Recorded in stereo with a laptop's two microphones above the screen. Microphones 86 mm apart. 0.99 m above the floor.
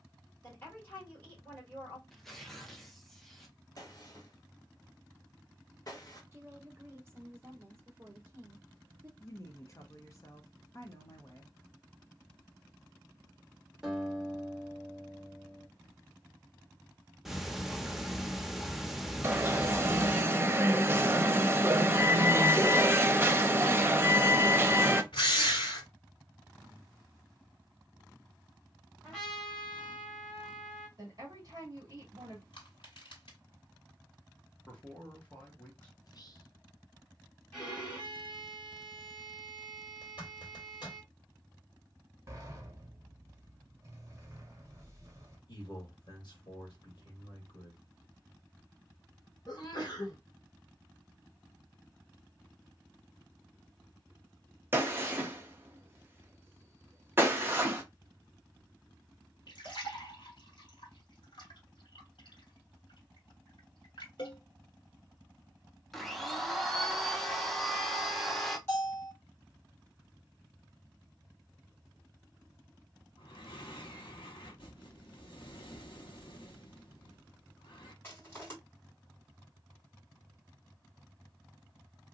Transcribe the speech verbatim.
then every time you eat one of your own... She laid her griefs and resentments before the king. You needn't trouble yourself. I know my way. Then every time you eat one of... For four or five weeks. Evil thenceforth became like good.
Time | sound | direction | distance
0.4 | a woman speaking | 25° left (ahead or behind) | 2 m
2.1 | tearing paper | centre (ahead or behind) | 0.6 m
3.8 | a gunshot | 45° left (ahead or behind) | 0.9 m
6.3 | a woman speaking | 30° right (ahead or behind) | 0.8 m
9.2 | a woman speaking | 35° left (ahead or behind) | 0.6 m
13.8 | a guitar | 5° right (ahead or behind) | 1.4 m
17.2 | ticking | 5° right (ahead or behind) | 0.5 m
19.2 | an alarm | 25° right (ahead or behind) | 0.5 m
25.1 | a drill | 65° left (ahead or behind) | 2.5 m
29.0 | a trumpet | 5° left (ahead or behind) | 1.6 m
31.0 | a woman speaking | 50° right (ahead or behind) | 1.3 m
32.5 | crushing | 80° left | 2 m
34.7 | a man speaking | 20° left (ahead or behind) | 1.4 m
36.0 | whispering | 50° left (ahead or behind) | 0.6 m
37.5 | a violin | 10° left (ahead or behind) | 1.9 m
40.0 | a zipper | 65° left (ahead or behind) | 1.9 m
42.3 | a sliding door | 35° right (ahead or behind) | 0.9 m
45.5 | a man speaking | 60° left (ahead or behind) | 1.5 m
49.5 | a sneeze | 50° left (ahead or behind) | 1.0 m
54.7 | a gunshot | 25° right (ahead or behind) | 0.5 m
59.5 | a splash | 70° left (ahead or behind) | 1.3 m
65.9 | a blender | centre (ahead or behind) | 0.5 m
68.7 | a bell | 25° left (ahead or behind) | 1.4 m
73.2 | breathing | 80° left | 0.9 m
78.0 | crushing | 25° left (ahead or behind) | 2.5 m